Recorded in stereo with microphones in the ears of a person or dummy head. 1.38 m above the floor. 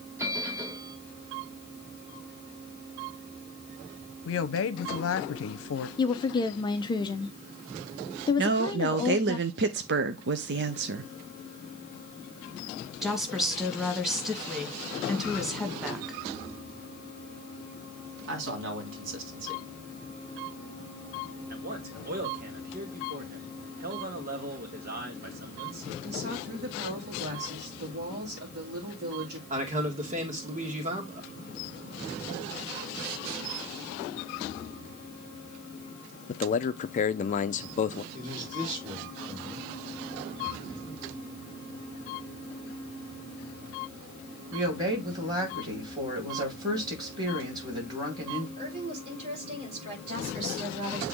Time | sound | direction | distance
0.2 | a bell | 15° right (ahead or behind) | 1.8 m
4.2 | a woman speaking | 65° left (ahead or behind) | 0.8 m
6.0 | a woman speaking | 25° left (ahead or behind) | 0.6 m
8.4 | a woman speaking | 55° right (ahead or behind) | 0.5 m
13.0 | a woman speaking | centre (ahead or behind) | 1.7 m
18.3 | a man speaking | 75° right (ahead or behind) | 3 m
21.5 | a man speaking | 50° right (ahead or behind) | 1.9 m
26.0 | a woman speaking | 50° right (ahead or behind) | 2 m
29.5 | a man speaking | 40° right (ahead or behind) | 2.0 m
36.3 | a man speaking | 40° left (ahead or behind) | 0.6 m
38.1 | a man speaking | 45° right (ahead or behind) | 4 m
44.5 | a woman speaking | 25° right (ahead or behind) | 5 m
48.6 | a woman speaking | 35° right (ahead or behind) | 4.5 m
50.1 | a woman speaking | 50° right (ahead or behind) | 4 m